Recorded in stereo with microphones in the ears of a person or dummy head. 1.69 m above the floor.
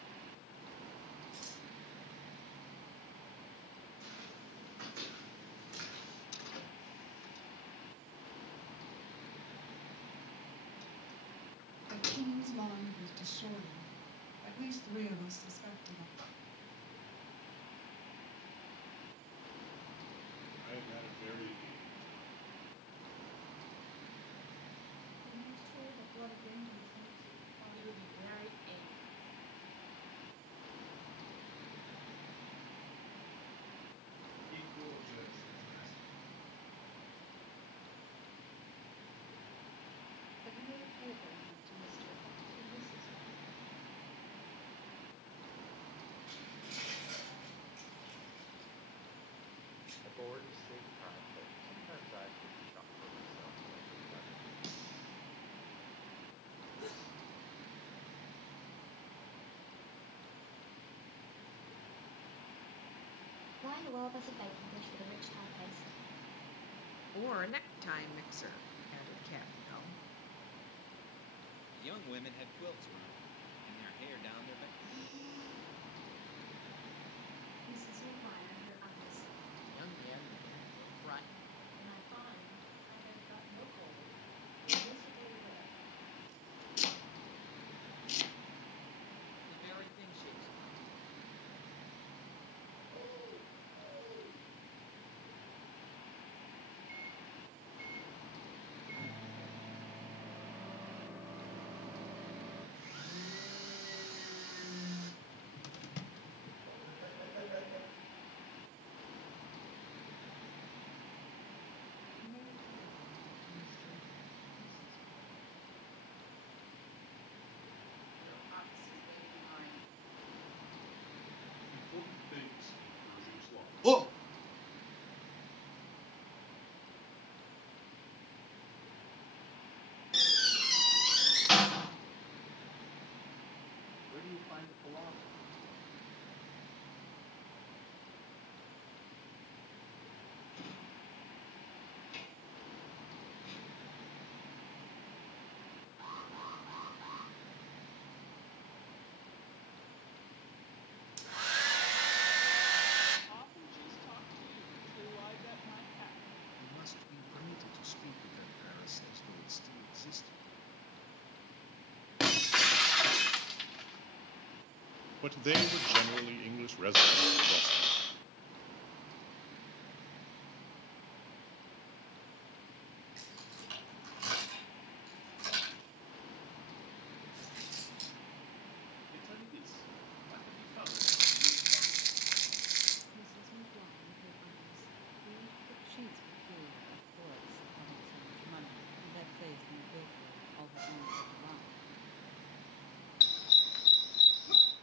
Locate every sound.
1.3 s scissors: 50° right (ahead or behind), 2.5 m
4.0 s footsteps: 75° right (ahead or behind), 7 m; by 6.2 s 70° right (ahead or behind), 7 m
6.3 s a door slam: 80° left, 4 m
11.9 s a woman speaking: 40° right (ahead or behind), 5.5 m
16.2 s a whoosh: 70° right (ahead or behind), 7.5 m
20.6 s a man speaking: 35° left (ahead or behind), 5 m
25.2 s a woman speaking: 70° right (ahead or behind), 4 m
27.7 s a woman speaking: 60° right (ahead or behind), 3 m
34.5 s a man speaking: 50° right (ahead or behind), 7 m
40.5 s a woman speaking: 5° right (ahead or behind), 5 m
46.3 s cutlery clinking: 50° right (ahead or behind), 7.5 m
50.0 s a man speaking: 5° right (ahead or behind), 3 m
54.6 s a snare drum: 40° right (ahead or behind), 3.5 m
56.8 s a sneeze: 80° left, 5.5 m
63.6 s a woman speaking: 30° right (ahead or behind), 2.5 m
67.1 s a woman speaking: 70° left (ahead or behind), 1.3 m
71.7 s a man speaking: 55° left (ahead or behind), 0.9 m
74.8 s breathing: 70° right (ahead or behind), 6 m
77.7 s a woman speaking: 75° right (ahead or behind), 9.5 m
79.6 s a man speaking: 65° left (ahead or behind), 1.4 m
81.8 s a woman speaking: 65° right (ahead or behind), 6 m
84.7 s chopping: 45° left (ahead or behind), 0.7 m
89.5 s a woman speaking: 70° left (ahead or behind), 1.8 m
92.9 s a bird: 55° right (ahead or behind), 9 m
96.9 s a microwave: 10° right (ahead or behind), 2.5 m
102.8 s a blender: 85° right, 4.5 m
105.2 s a cupboard door: 70° left (ahead or behind), 1.6 m
106.7 s laughter: 85° right, 8.5 m
112.1 s a woman speaking: 10° left (ahead or behind), 6 m
118.2 s a woman speaking: 85° right, 8.5 m
121.7 s a man speaking: 70° left (ahead or behind), 3.5 m
123.8 s a shout: centre (ahead or behind), 0.7 m
130.1 s a door slam: centre (ahead or behind), 2 m
134.1 s a man speaking: 10° right (ahead or behind), 4.5 m
140.5 s a drawer: 45° left (ahead or behind), 4.5 m
146.0 s an alarm: 25° right (ahead or behind), 2.5 m
151.2 s a hair dryer: 85° right, 1.9 m
153.3 s a woman speaking: 20° left (ahead or behind), 1.8 m
156.6 s a man speaking: 80° left, 1.6 m
162.2 s breaking glass: centre (ahead or behind), 2 m
165.2 s a man speaking: 45° right (ahead or behind), 0.7 m
166.9 s breaking glass: centre (ahead or behind), 3.5 m
173.2 s keys jangling: 80° right, 8 m
179.1 s a man speaking: 50° right (ahead or behind), 3.5 m
180.9 s crumpling: 60° right (ahead or behind), 1.2 m
183.1 s a woman speaking: 45° right (ahead or behind), 1.1 m
185.8 s a woman speaking: 40° right (ahead or behind), 0.8 m
190.7 s a squeak: 60° right (ahead or behind), 1.4 m
193.2 s a dog barking: 60° left (ahead or behind), 2 m